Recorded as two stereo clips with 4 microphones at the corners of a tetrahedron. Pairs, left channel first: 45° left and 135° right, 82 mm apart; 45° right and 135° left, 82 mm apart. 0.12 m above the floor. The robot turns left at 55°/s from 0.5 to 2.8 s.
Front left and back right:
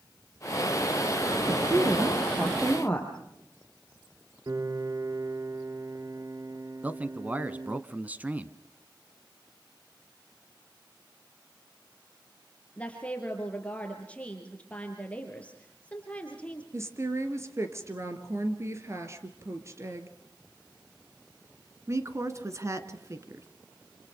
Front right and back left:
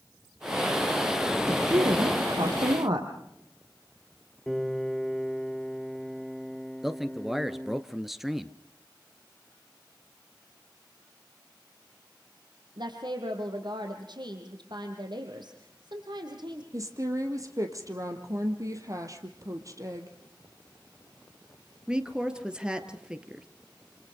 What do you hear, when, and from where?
1.5 s a woman speaking: 165° right, 3.5 m; by 3.1 s 125° left, 3.5 m
4.5 s a piano: 135° right, 1.1 m
6.8 s a man speaking: 145° right, 1.0 m
12.8 s a woman speaking: 120° left, 4 m
16.7 s a woman speaking: 175° left, 2.5 m
21.9 s a woman speaking: 150° right, 2 m